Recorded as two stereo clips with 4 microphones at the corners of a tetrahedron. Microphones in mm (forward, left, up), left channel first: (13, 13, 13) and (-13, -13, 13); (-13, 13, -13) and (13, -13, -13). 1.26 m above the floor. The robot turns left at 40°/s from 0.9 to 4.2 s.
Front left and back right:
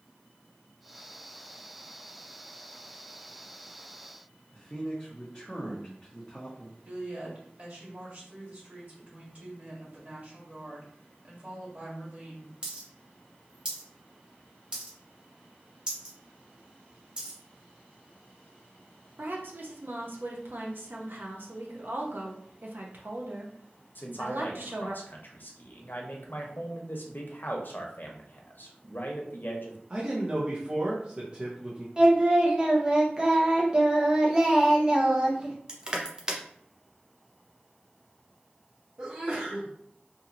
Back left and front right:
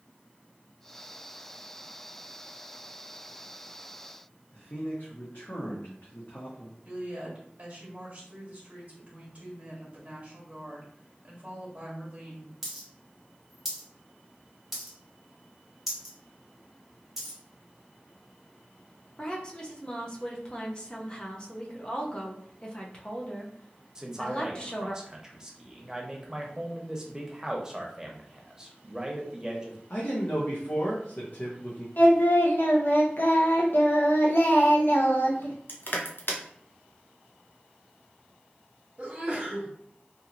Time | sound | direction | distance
4.5 | a man speaking | 120° left | 0.7 m
6.8 | a woman speaking | 100° right | 1.3 m
12.6 | a dropped coin | 120° right | 1.1 m
19.2 | a woman speaking | 160° right | 0.7 m
23.9 | a man speaking | 25° left | 0.7 m
29.9 | a man speaking | 165° left | 0.7 m
32.0 | singing | 155° left | 0.7 m
35.7 | crushing | 155° left | 0.5 m
39.0 | a sneeze | 105° right | 0.8 m